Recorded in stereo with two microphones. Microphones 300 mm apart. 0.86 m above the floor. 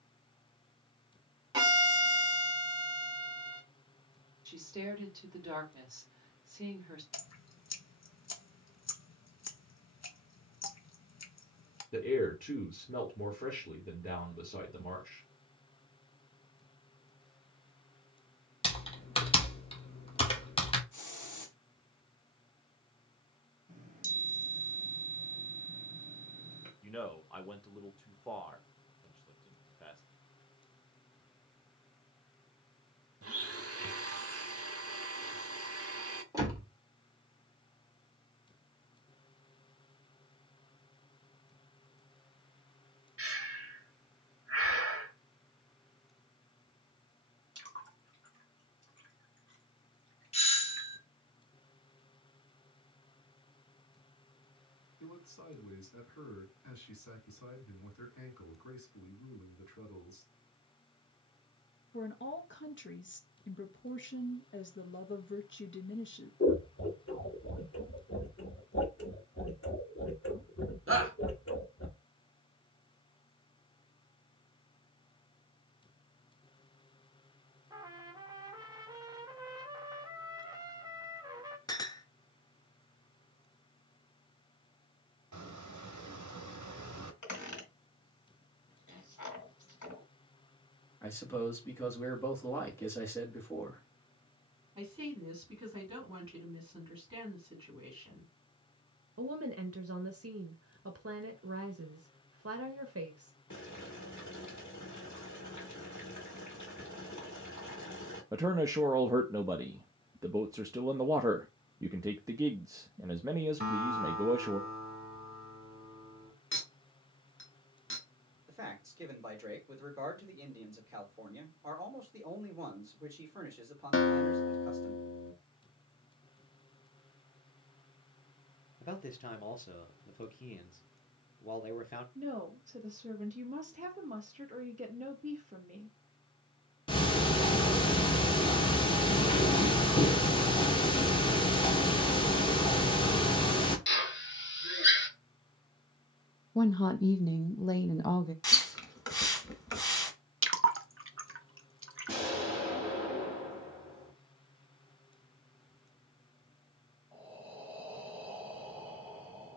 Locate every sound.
1.5 s a violin: 15° right (ahead or behind), 0.9 m
4.5 s a woman speaking: 15° right (ahead or behind), 2.5 m
7.1 s dripping: 60° left (ahead or behind), 0.5 m
11.9 s a man speaking: 25° left (ahead or behind), 1.7 m
18.6 s typing on a keyboard: 20° left (ahead or behind), 1.0 m
20.9 s a hiss: 80° left, 1.1 m
23.7 s a chime: 25° right (ahead or behind), 1.4 m
26.8 s a man speaking: 5° left (ahead or behind), 0.9 m
33.2 s a blender: 50° right (ahead or behind), 0.6 m
36.3 s a door slam: 10° right (ahead or behind), 2 m
43.2 s breathing: 50° right (ahead or behind), 0.9 m
47.5 s a splash: 40° right (ahead or behind), 1.8 m
50.3 s a doorbell: 20° left (ahead or behind), 0.7 m
55.0 s a man speaking: 70° left (ahead or behind), 2 m
61.9 s a woman speaking: 40° left (ahead or behind), 0.9 m
66.4 s scissors: 50° left (ahead or behind), 1.2 m
70.9 s a shout: 45° right (ahead or behind), 1.1 m
77.7 s a trumpet: 15° right (ahead or behind), 0.8 m
81.7 s a clink: 15° left (ahead or behind), 0.5 m
85.3 s a squeak: 75° right (ahead or behind), 0.8 m
87.2 s a squeak: 75° left (ahead or behind), 1.7 m
91.0 s a man speaking: 10° left (ahead or behind), 1.8 m
94.8 s a woman speaking: 15° right (ahead or behind), 3 m
99.2 s a woman speaking: 50° right (ahead or behind), 0.7 m
103.5 s boiling: 70° left (ahead or behind), 2.0 m
108.3 s a man speaking: 10° right (ahead or behind), 0.5 m
113.6 s a guitar: 35° right (ahead or behind), 2.5 m
116.5 s a clink: 45° left (ahead or behind), 1.4 m
118.5 s a man speaking: 10° right (ahead or behind), 2 m
123.9 s a guitar: 45° left (ahead or behind), 0.6 m
128.8 s a man speaking: 25° left (ahead or behind), 0.9 m
132.2 s a woman speaking: 25° right (ahead or behind), 1.3 m
136.9 s ticking: 15° left (ahead or behind), 0.9 m
143.9 s a drill: 40° left (ahead or behind), 0.9 m
146.6 s a woman speaking: 15° left (ahead or behind), 0.6 m
148.4 s a splash: 10° left (ahead or behind), 1.0 m
150.4 s a splash: 45° right (ahead or behind), 0.6 m
152.1 s an explosion: 20° right (ahead or behind), 2.5 m
157.1 s breathing: 5° right (ahead or behind), 1.1 m